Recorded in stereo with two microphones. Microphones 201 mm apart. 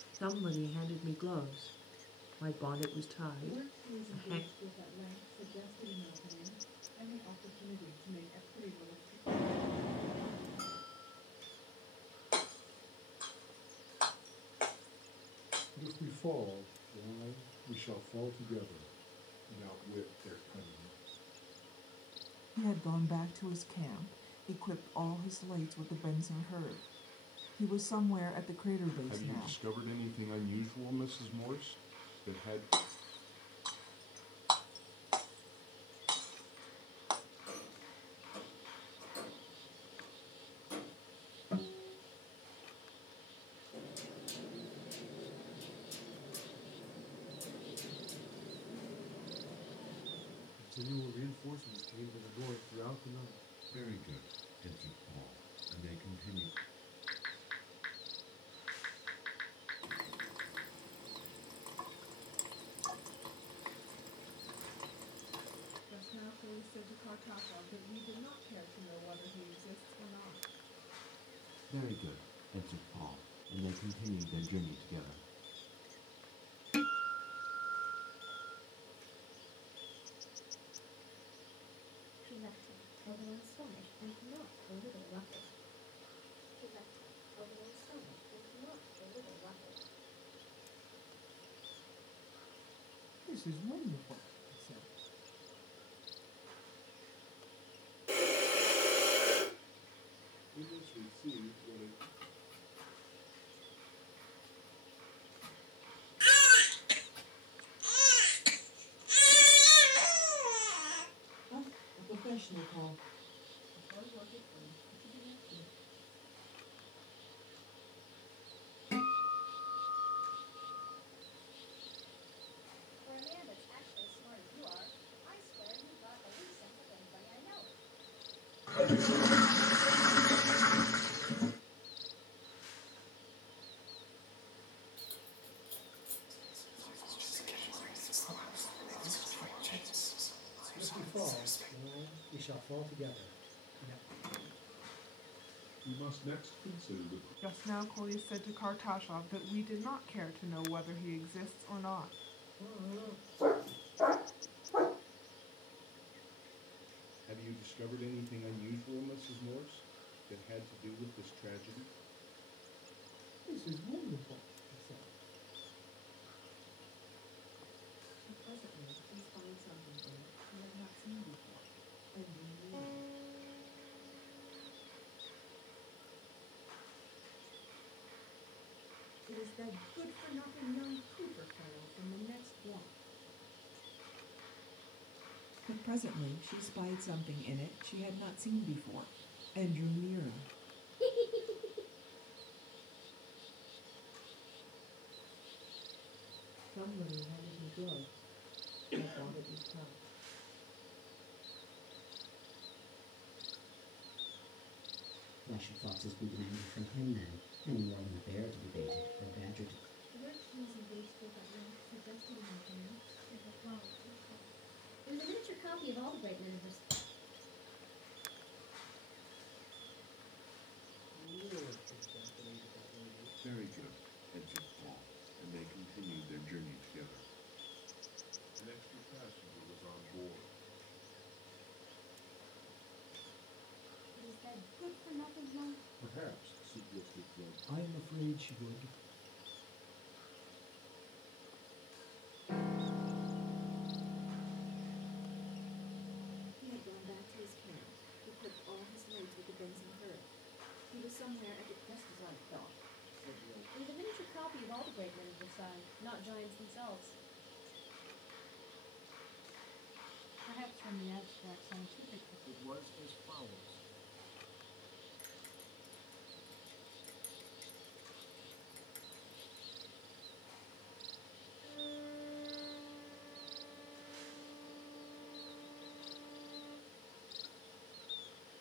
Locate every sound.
0.2 s a woman speaking: centre (ahead or behind), 1.6 m
3.4 s a woman speaking: 30° left (ahead or behind), 5.5 m
9.3 s an explosion: 25° left (ahead or behind), 4.5 m
10.6 s a bell: 30° left (ahead or behind), 8 m
12.3 s hammering: 40° left (ahead or behind), 4 m
15.8 s a man speaking: 10° left (ahead or behind), 3 m
22.6 s a woman speaking: 20° left (ahead or behind), 1.0 m
29.1 s a man speaking: 25° right (ahead or behind), 1.1 m
32.7 s hammering: 20° right (ahead or behind), 0.7 m
37.5 s a rattle: 15° left (ahead or behind), 6 m
41.5 s a guitar: 30° left (ahead or behind), 8 m
43.7 s knocking: 10° left (ahead or behind), 4.5 m
50.6 s a man speaking: 20° left (ahead or behind), 7.5 m
53.7 s a man speaking: 55° left (ahead or behind), 2.5 m
56.6 s typing on a keyboard: 5° left (ahead or behind), 3.5 m
59.8 s a running tap: 20° right (ahead or behind), 0.7 m
65.9 s a woman speaking: 30° left (ahead or behind), 2.5 m
71.7 s a man speaking: 25° right (ahead or behind), 1.1 m
76.7 s a guitar: 5° left (ahead or behind), 0.7 m
82.2 s a woman speaking: 10° left (ahead or behind), 4 m
86.5 s a woman speaking: 25° left (ahead or behind), 8.5 m
93.2 s a man speaking: 20° left (ahead or behind), 1.0 m
98.1 s breathing: 10° right (ahead or behind), 2.5 m
100.5 s a man speaking: 5° left (ahead or behind), 3.5 m
102.0 s chopping: 20° left (ahead or behind), 5 m
106.2 s a baby crying: 20° right (ahead or behind), 1.9 m
111.5 s a woman speaking: 35° left (ahead or behind), 4.5 m
113.8 s a woman speaking: 20° left (ahead or behind), 5.5 m
118.9 s a guitar: 15° left (ahead or behind), 2.5 m
123.0 s a woman speaking: 20° left (ahead or behind), 7 m
128.7 s a toilet flushing: 15° left (ahead or behind), 0.6 m
135.0 s keys jangling: 45° left (ahead or behind), 3 m
136.3 s whispering: 20° left (ahead or behind), 1.4 m
140.8 s a man speaking: 60° right (ahead or behind), 3 m
144.1 s a rattle: 15° left (ahead or behind), 1.5 m
145.8 s a man speaking: 30° left (ahead or behind), 3 m
147.4 s a woman speaking: 5° left (ahead or behind), 1.1 m
152.6 s a dog barking: centre (ahead or behind), 3 m
157.3 s a man speaking: 45° right (ahead or behind), 2.5 m
163.4 s a man speaking: 25° left (ahead or behind), 8 m
168.3 s a woman speaking: 25° left (ahead or behind), 7.5 m
172.7 s a guitar: 40° right (ahead or behind), 2.5 m
179.3 s a woman speaking: 10° left (ahead or behind), 3.5 m
185.7 s a woman speaking: 45° right (ahead or behind), 1.6 m
191.0 s a giggle: 15° left (ahead or behind), 5 m
196.8 s a woman speaking: 30° right (ahead or behind), 2 m
198.9 s a cough: 35° left (ahead or behind), 4.5 m
205.5 s a man speaking: 45° left (ahead or behind), 2.5 m
208.8 s a ringtone: 45° left (ahead or behind), 6 m
210.1 s a woman speaking: 15° left (ahead or behind), 3.5 m
213.3 s a woman speaking: 40° left (ahead or behind), 6 m
215.1 s a woman speaking: 20° left (ahead or behind), 3.5 m
216.9 s a clap: 75° right (ahead or behind), 3 m
221.1 s a man speaking: 20° left (ahead or behind), 3.5 m
223.4 s a man speaking: 65° right (ahead or behind), 2.5 m
228.6 s a man speaking: 25° left (ahead or behind), 5.5 m
234.2 s a woman speaking: 20° right (ahead or behind), 1.4 m
236.0 s a man speaking: 40° left (ahead or behind), 6 m
237.7 s a man speaking: 30° right (ahead or behind), 1.5 m
242.5 s a piano: 45° left (ahead or behind), 6.5 m
246.6 s a woman speaking: 45° right (ahead or behind), 2.5 m
251.9 s a man speaking: 25° left (ahead or behind), 5 m
253.7 s a woman speaking: 10° left (ahead or behind), 4 m
260.5 s a woman speaking: 5° right (ahead or behind), 1.6 m
262.5 s a man speaking: 5° right (ahead or behind), 1.5 m
265.2 s a bell: 35° right (ahead or behind), 1.6 m
271.6 s a violin: 10° left (ahead or behind), 5.5 m